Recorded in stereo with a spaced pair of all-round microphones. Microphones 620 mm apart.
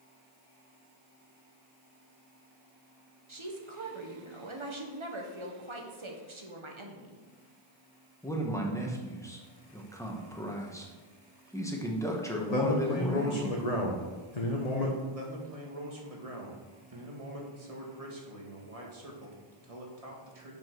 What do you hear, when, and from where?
3.3 s a woman speaking: 50° right (ahead or behind), 1.5 m
8.2 s a man speaking: 5° left (ahead or behind), 1.6 m
12.5 s a man speaking: 85° left, 1.2 m
15.1 s a man speaking: 65° right (ahead or behind), 2 m